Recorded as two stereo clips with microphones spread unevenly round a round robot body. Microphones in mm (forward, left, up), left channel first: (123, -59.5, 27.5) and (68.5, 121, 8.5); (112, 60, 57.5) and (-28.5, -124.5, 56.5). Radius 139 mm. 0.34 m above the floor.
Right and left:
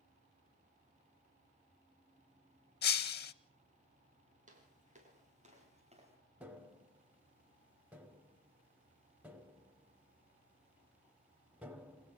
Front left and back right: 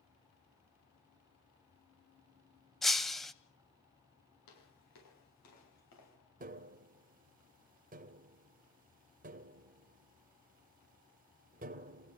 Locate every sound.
2.8 s breaking glass: 35° right, 0.8 m
4.5 s footsteps: 60° left, 9.5 m; by 6.2 s 50° left, 8.5 m
6.4 s tapping: 175° right, 0.9 m